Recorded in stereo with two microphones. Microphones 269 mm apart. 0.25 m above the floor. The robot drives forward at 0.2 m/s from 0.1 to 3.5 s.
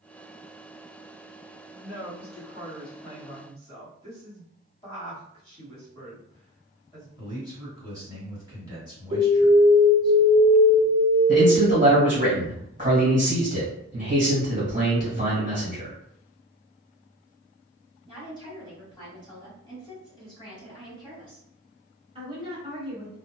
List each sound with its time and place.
1.7 s a woman speaking: 20° left (ahead or behind), 1.3 m
7.2 s a man speaking: 15° right (ahead or behind), 1.7 m
9.1 s an alarm: 40° right (ahead or behind), 1.3 m
11.3 s a man speaking: 30° right (ahead or behind), 1.6 m
18.1 s a woman speaking: 15° left (ahead or behind), 1.3 m
22.1 s a woman speaking: 20° right (ahead or behind), 1.1 m